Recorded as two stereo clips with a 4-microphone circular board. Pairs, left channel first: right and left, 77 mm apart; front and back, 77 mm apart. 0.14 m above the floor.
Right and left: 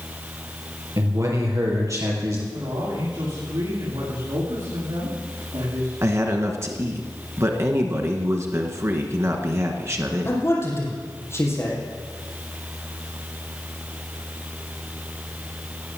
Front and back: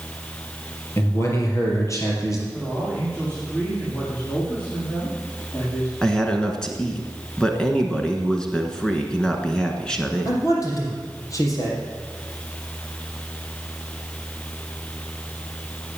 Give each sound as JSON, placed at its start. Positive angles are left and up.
{"t": 1.0, "sound": "a man speaking", "azimuth_deg": 50, "distance_m": 3.5}
{"t": 2.5, "sound": "a man speaking", "azimuth_deg": 75, "distance_m": 8.5}
{"t": 6.0, "sound": "a man speaking", "azimuth_deg": 75, "distance_m": 1.5}
{"t": 10.2, "sound": "a man speaking", "azimuth_deg": -40, "distance_m": 4.5}